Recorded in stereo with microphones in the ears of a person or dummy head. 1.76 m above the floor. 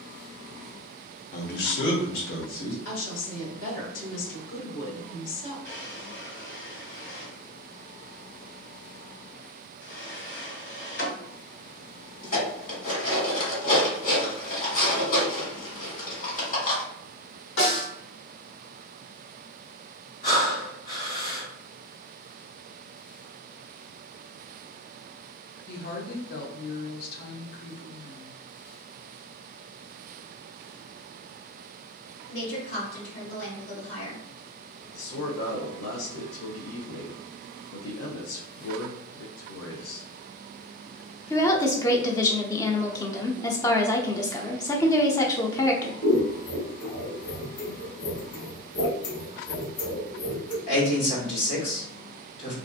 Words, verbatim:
under circumstances. I shall say it better to Mister Goodwood himself. He hardly felt Muriel's tiny creeping hand. Major Compton turned the lamp a little higher. The sword battle lasted till the evening, but the Emmets were victorious. Throughout this great division of the animal kingdom, as far as I can discover, secondary sexual character. eighteen seventy-six.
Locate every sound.
1.3 s a man speaking: 55° left (ahead or behind), 0.7 m; by 2.8 s 80° left, 1.4 m
2.9 s a woman speaking: 80° left, 1.3 m
5.7 s a drawer: 55° left (ahead or behind), 2.0 m
12.2 s dishes clattering: 45° left (ahead or behind), 1.6 m
17.6 s a snare drum: 60° left (ahead or behind), 1.9 m
20.2 s breathing: 35° left (ahead or behind), 1.4 m
25.7 s a woman speaking: 60° left (ahead or behind), 0.7 m
32.3 s a woman speaking: 70° left (ahead or behind), 1.6 m
34.9 s a man speaking: 85° left, 0.6 m
41.3 s a woman speaking: 20° left (ahead or behind), 0.5 m
46.0 s scissors: 35° left (ahead or behind), 1.6 m
50.7 s a man speaking: 65° left (ahead or behind), 1.4 m